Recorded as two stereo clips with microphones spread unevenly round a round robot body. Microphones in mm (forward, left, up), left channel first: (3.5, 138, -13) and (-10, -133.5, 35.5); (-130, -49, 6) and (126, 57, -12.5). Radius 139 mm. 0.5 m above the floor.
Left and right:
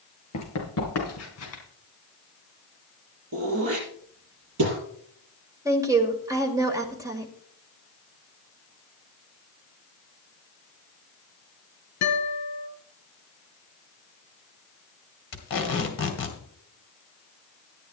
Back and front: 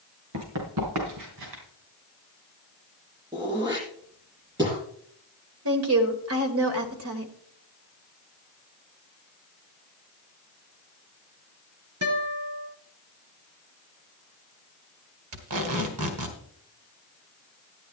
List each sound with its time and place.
0.3 s running footsteps: 55° left, 5 m; by 1.6 s 45° left, 4.5 m
3.3 s throat clearing: 55° right, 4 m
5.7 s a woman speaking: 10° right, 1.7 m
12.0 s a guitar: 60° left, 2.5 m
15.3 s tape being pulled: 45° left, 2 m